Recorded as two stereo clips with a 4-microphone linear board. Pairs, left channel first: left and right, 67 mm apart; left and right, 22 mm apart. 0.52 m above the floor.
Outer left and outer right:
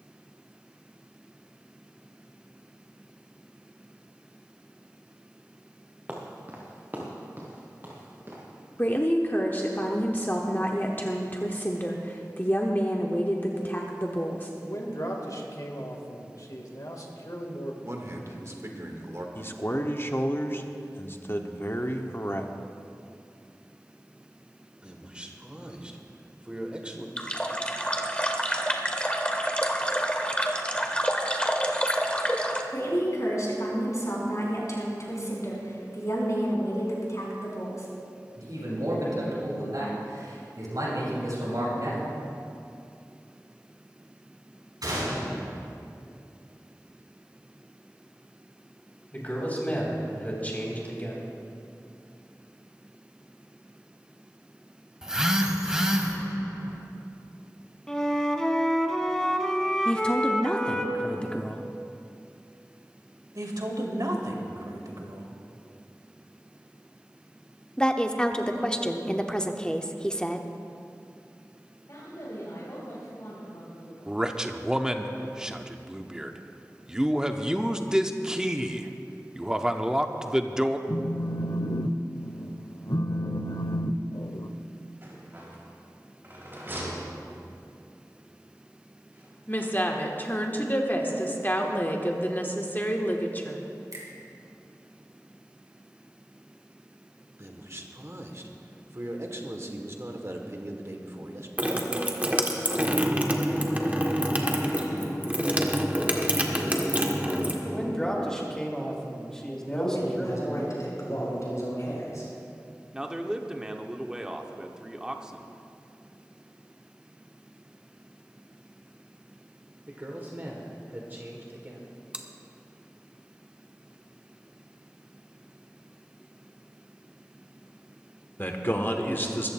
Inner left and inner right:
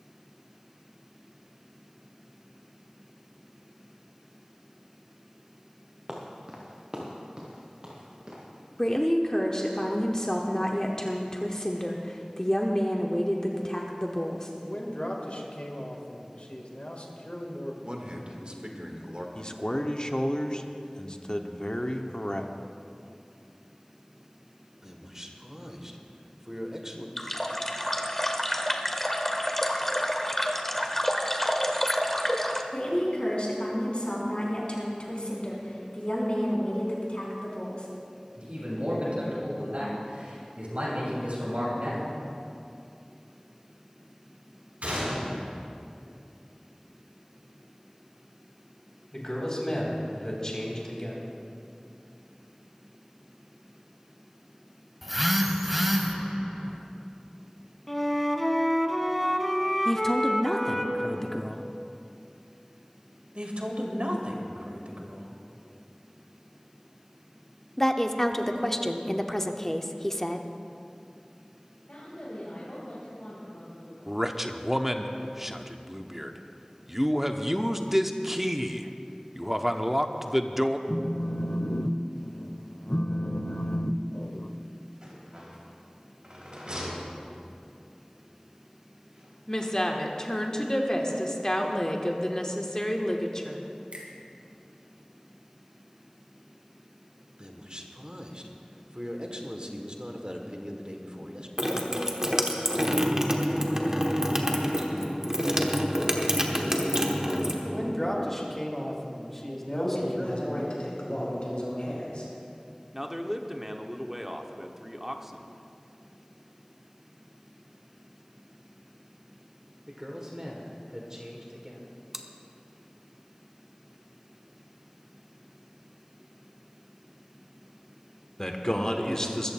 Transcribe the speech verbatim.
Greatly encouraged at finding himself not yet turned into a cinder, the young man awaited the attack of the bulls. The wind dropped as she came off. She is now securely moored. One hand he was fingering the lark. He squared his shoulders and stood very erect. I am much surprised for your excellent... Greatly encouraged at finding himself not yet turned into a cinder, the young man awaited the attack of the bulls. Even more contemptible than that is my making this remark now. The girl's manner had changed again. They've told him nothing, cried the girl. They've told him nothing, cried the girl. That is out of the question in the present case, he said. Wretched woman, shouted Bluebeard, you have used this key. You have unlocked the door. Miss Abbott turned to divest a stout leg of the necessary ligature. I am much surprised, for your excellency was not of that opinion the day before yesterday. The wind dropped as she came off. She is now secure the right to take the law into his own hands. Now there lived a man a little way off who had three oxen. The girl's manner had changed again. That God is the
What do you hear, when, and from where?
6.1 s footsteps: 25° right (ahead or behind), 2.5 m; by 8.4 s 35° right (ahead or behind), 5.5 m
8.8 s a woman speaking: 30° left (ahead or behind), 0.9 m
14.6 s a man speaking: 60° left (ahead or behind), 1.9 m
17.8 s a man speaking: 45° right (ahead or behind), 1.7 m
19.4 s a man speaking: 35° left (ahead or behind), 0.9 m
24.8 s a man speaking: 15° right (ahead or behind), 1.5 m
27.2 s a running tap: 15° left (ahead or behind), 1.0 m
32.7 s a woman speaking: 50° left (ahead or behind), 4.5 m
38.4 s a man speaking: 60° right (ahead or behind), 6 m
44.8 s a gunshot: 80° right, 6 m
49.1 s a man speaking: 25° left (ahead or behind), 3.5 m
55.0 s a phone buzzing: 10° right (ahead or behind), 1.6 m
57.9 s a flute: 10° left (ahead or behind), 0.8 m
59.9 s a man speaking: 15° left (ahead or behind), 0.7 m
63.4 s a man speaking: 60° right (ahead or behind), 2 m
67.8 s a woman speaking: 15° left (ahead or behind), 0.8 m
71.9 s a woman speaking: 60° left (ahead or behind), 3.5 m
74.1 s a man speaking: 10° right (ahead or behind), 0.7 m
80.9 s a phone buzzing: 65° left (ahead or behind), 0.6 m
85.0 s a rattle: 35° right (ahead or behind), 3.5 m
89.5 s a woman speaking: 30° left (ahead or behind), 1.4 m
93.9 s a finger snap: 60° right (ahead or behind), 3 m
97.4 s a man speaking: 40° right (ahead or behind), 1.3 m
101.6 s dripping: 25° right (ahead or behind), 1.2 m
107.6 s a man speaking: 10° left (ahead or behind), 2.5 m
109.7 s a man speaking: 50° left (ahead or behind), 5.5 m
112.9 s a man speaking: 10° right (ahead or behind), 0.9 m
119.9 s a man speaking: 30° right (ahead or behind), 1.4 m
122.1 s chewing: 15° right (ahead or behind), 0.9 m
128.4 s a man speaking: 30° left (ahead or behind), 1.3 m